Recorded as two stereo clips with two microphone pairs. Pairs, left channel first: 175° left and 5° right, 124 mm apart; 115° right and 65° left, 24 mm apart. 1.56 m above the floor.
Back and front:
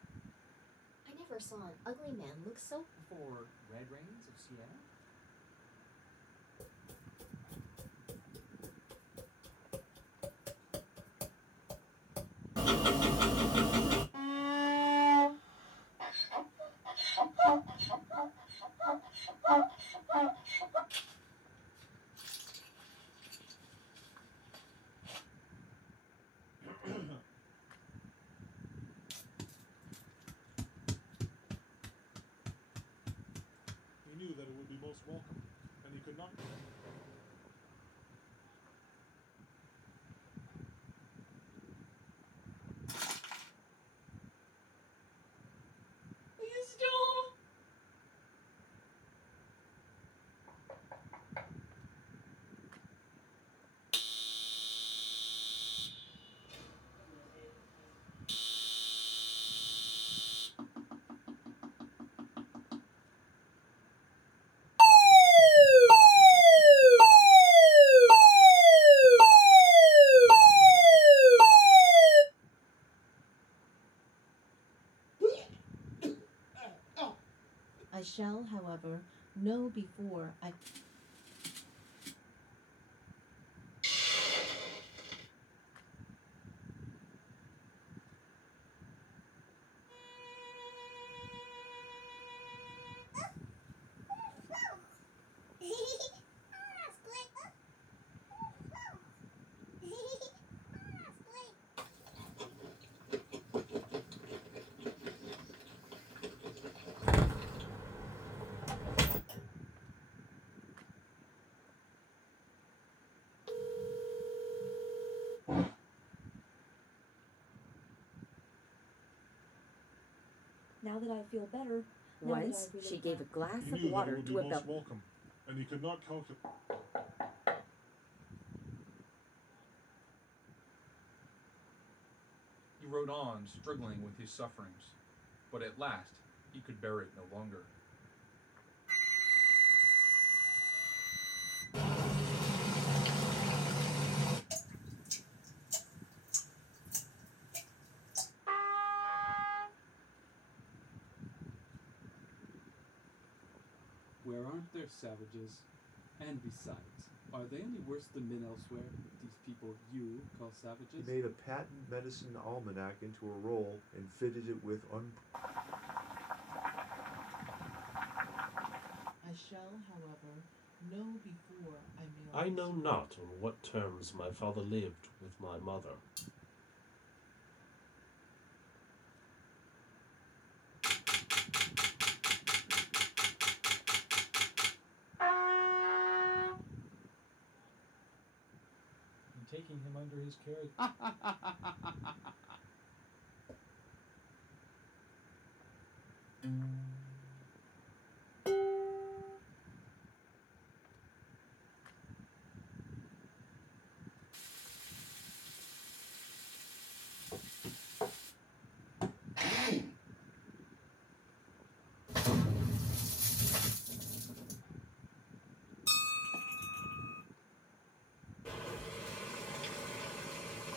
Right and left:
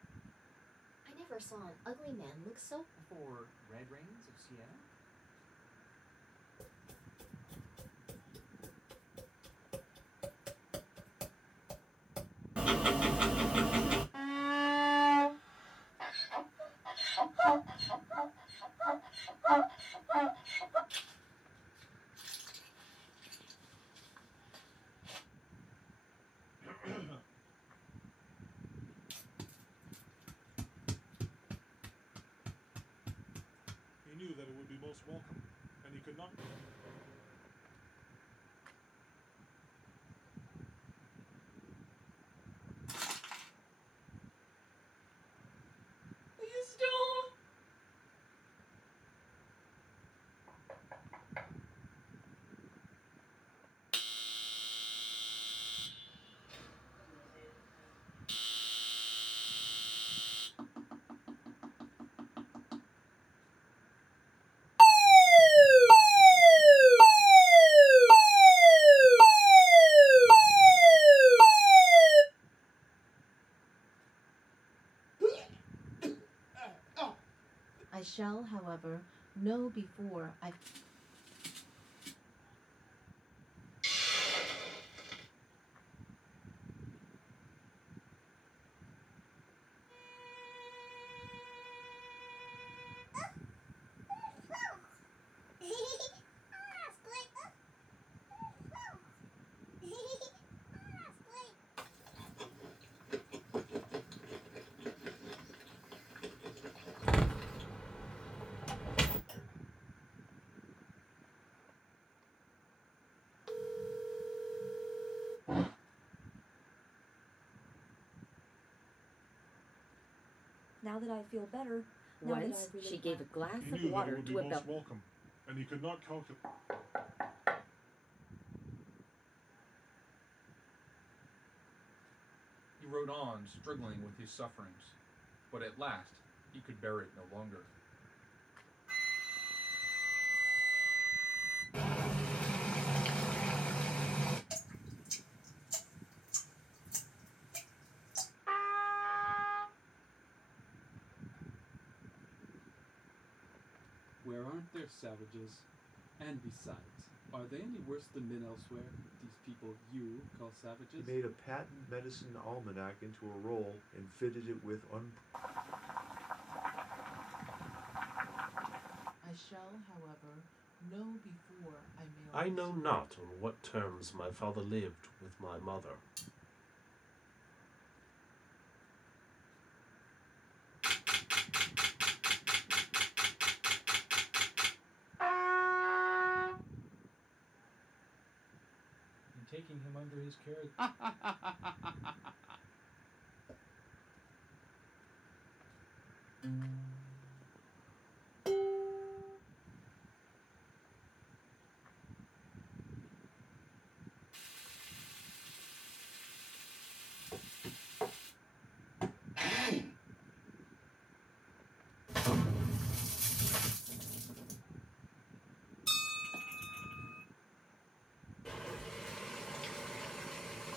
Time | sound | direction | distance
1.1 | a woman speaking | 40° left | 1.3 m
3.0 | a man speaking | 35° left | 1.0 m
6.6 | tapping | 50° left | 1.3 m
12.6 | ticking | 45° left | 0.8 m
14.1 | a shout | 20° right | 1.1 m
20.9 | a zipper | 55° left | 1.7 m
26.6 | a cough | 35° left | 1.1 m
29.1 | tape being pulled | 80° left | 0.6 m
34.0 | a man speaking | 165° left | 0.5 m
36.4 | an explosion | 80° left | 0.8 m
42.9 | crumpling | 130° left | 1.3 m
46.4 | crying | 145° left | 0.8 m
50.5 | knocking | 130° left | 1.0 m
53.9 | a bell | 155° right | 0.6 m
60.6 | tapping | 25° right | 1.2 m
64.8 | a fire alarm | 20° right | 0.9 m
75.2 | a shout | 145° left | 0.9 m
77.9 | a woman speaking | 25° left | 0.7 m
80.6 | a bird | 90° left | 0.9 m
83.8 | a hiss | 15° right | 1.4 m
89.9 | a violin | straight ahead | 1.1 m
93.1 | a child speaking | 10° left | 1.2 m
97.3 | a child speaking | 125° left | 1.0 m
101.8 | chewing | 20° right | 1.3 m
107.0 | a door slam | 70° right | 0.6 m
109.3 | a clunk | 25° right | 1.5 m
113.5 | a phone ringing | straight ahead | 0.6 m
115.5 | a thud | 50° left | 1.6 m
120.8 | a woman speaking | 160° left | 0.7 m
122.2 | a woman speaking | 115° right | 0.5 m
123.6 | a man speaking | 40° left | 0.8 m
126.4 | knocking | 145° left | 0.5 m
132.8 | a man speaking | 75° left | 0.9 m
138.9 | a flute | 65° left | 1.5 m
141.7 | boiling | 130° right | 0.7 m
144.5 | dripping | 15° left | 1.1 m
148.5 | a trumpet | 50° right | 0.7 m
154.2 | a man speaking | 125° left | 0.6 m
161.0 | a man speaking | 60° right | 0.6 m
165.3 | boiling | 65° left | 0.6 m
169.2 | a woman speaking | 20° right | 1.1 m
172.3 | a man speaking | 175° left | 0.6 m
176.2 | cutlery clinking | 170° left | 1.0 m
180.8 | a camera shutter | 85° left | 0.8 m
185.2 | a trumpet | 125° left | 1.6 m
189.3 | a man speaking | 50° left | 1.3 m
190.8 | laughter | 120° left | 0.5 m
193.5 | a drawer | 130° right | 1.2 m
196.4 | a guitar | 70° left | 1.6 m
198.4 | dishes clattering | 120° left | 0.7 m
204.3 | frying | 50° left | 1.7 m
207.3 | knocking | 135° right | 0.8 m
209.4 | a drill | 45° left | 1.6 m
212.1 | an explosion | 25° right | 1.2 m
215.9 | a bell | 40° right | 1.4 m
218.4 | boiling | 115° right | 1.2 m